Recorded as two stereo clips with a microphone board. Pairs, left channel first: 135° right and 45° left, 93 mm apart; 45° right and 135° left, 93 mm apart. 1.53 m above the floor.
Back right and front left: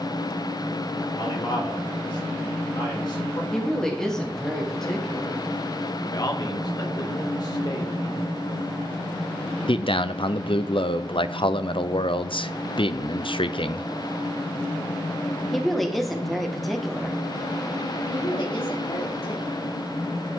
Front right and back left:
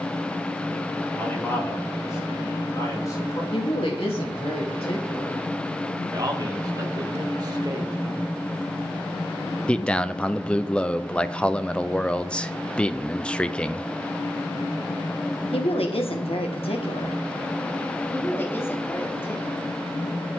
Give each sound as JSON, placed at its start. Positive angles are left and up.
{"t": 1.2, "sound": "a man speaking", "azimuth_deg": -110, "distance_m": 5.5}
{"t": 3.5, "sound": "a woman speaking", "azimuth_deg": -50, "distance_m": 3.0}
{"t": 6.1, "sound": "a man speaking", "azimuth_deg": 180, "distance_m": 2.0}
{"t": 9.7, "sound": "a man speaking", "azimuth_deg": -125, "distance_m": 0.6}
{"t": 15.5, "sound": "a woman speaking", "azimuth_deg": -45, "distance_m": 1.6}
{"t": 18.1, "sound": "a woman speaking", "azimuth_deg": -110, "distance_m": 3.0}